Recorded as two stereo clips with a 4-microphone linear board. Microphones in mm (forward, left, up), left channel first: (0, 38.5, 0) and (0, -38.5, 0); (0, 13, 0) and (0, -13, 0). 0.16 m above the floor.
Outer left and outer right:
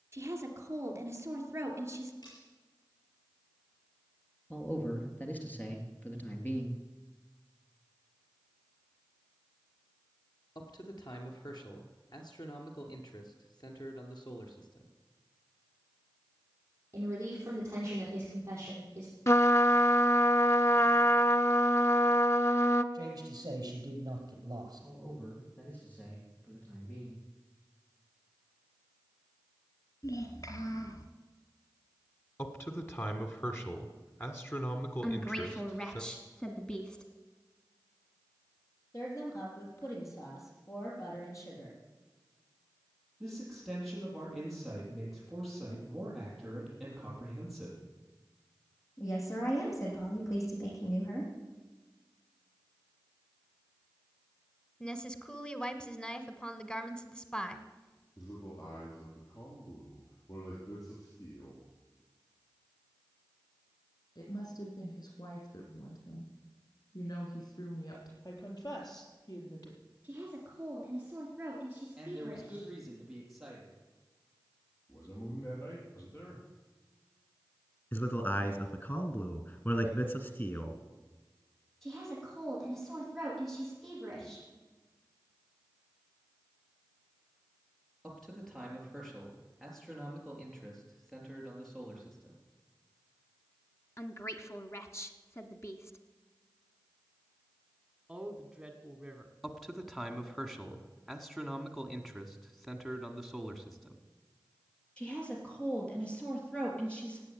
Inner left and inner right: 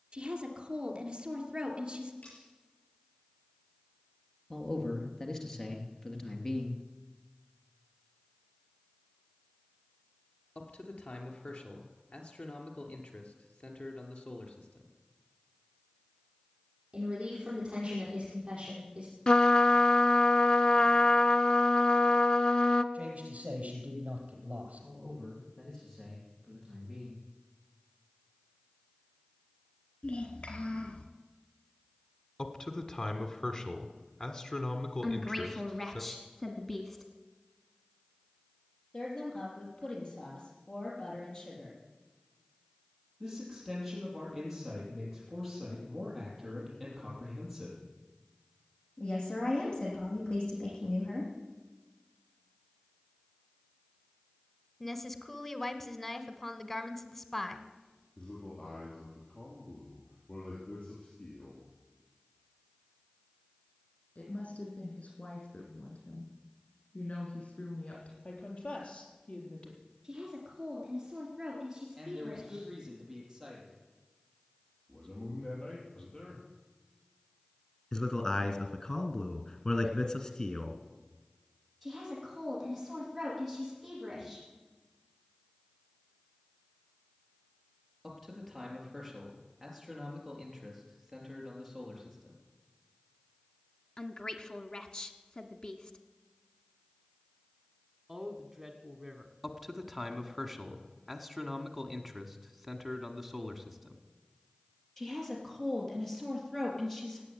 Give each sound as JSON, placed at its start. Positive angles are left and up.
{"t": 0.1, "sound": "a woman speaking", "side_deg": -35, "distance_m": 2.5}
{"t": 2.2, "sound": "cutlery clinking", "side_deg": 70, "distance_m": 8.5}
{"t": 4.5, "sound": "a man speaking", "side_deg": 25, "distance_m": 3.0}
{"t": 10.6, "sound": "a man speaking", "side_deg": 65, "distance_m": 2.5}
{"t": 16.9, "sound": "a woman speaking", "side_deg": -35, "distance_m": 5.5}
{"t": 19.3, "sound": "a trumpet", "side_deg": 40, "distance_m": 0.6}
{"t": 22.9, "sound": "a man speaking", "side_deg": -55, "distance_m": 4.5}
{"t": 24.8, "sound": "a man speaking", "side_deg": 20, "distance_m": 7.0}
{"t": 30.0, "sound": "a child speaking", "side_deg": 55, "distance_m": 2.5}
{"t": 32.4, "sound": "a man speaking", "side_deg": 35, "distance_m": 1.5}
{"t": 35.0, "sound": "a woman speaking", "side_deg": 10, "distance_m": 1.2}
{"t": 38.9, "sound": "a woman speaking", "side_deg": 40, "distance_m": 5.5}
{"t": 43.2, "sound": "a man speaking", "side_deg": 0, "distance_m": 5.5}
{"t": 49.0, "sound": "a woman speaking", "side_deg": 45, "distance_m": 6.5}
{"t": 54.8, "sound": "a woman speaking", "side_deg": 15, "distance_m": 1.1}
{"t": 58.2, "sound": "a man speaking", "side_deg": 55, "distance_m": 4.0}
{"t": 64.2, "sound": "a woman speaking", "side_deg": 70, "distance_m": 6.5}
{"t": 68.2, "sound": "a woman speaking", "side_deg": 55, "distance_m": 4.0}
{"t": 70.0, "sound": "a woman speaking", "side_deg": -20, "distance_m": 2.5}
{"t": 72.0, "sound": "a man speaking", "side_deg": -5, "distance_m": 5.0}
{"t": 74.9, "sound": "a man speaking", "side_deg": 40, "distance_m": 5.0}
{"t": 77.9, "sound": "a man speaking", "side_deg": 30, "distance_m": 2.0}
{"t": 81.8, "sound": "a woman speaking", "side_deg": 5, "distance_m": 7.0}
{"t": 88.0, "sound": "a man speaking", "side_deg": 5, "distance_m": 4.0}
{"t": 94.0, "sound": "a woman speaking", "side_deg": 35, "distance_m": 1.3}
{"t": 98.1, "sound": "a man speaking", "side_deg": -10, "distance_m": 1.3}
{"t": 99.4, "sound": "a man speaking", "side_deg": 0, "distance_m": 1.5}
{"t": 105.0, "sound": "a woman speaking", "side_deg": 15, "distance_m": 3.5}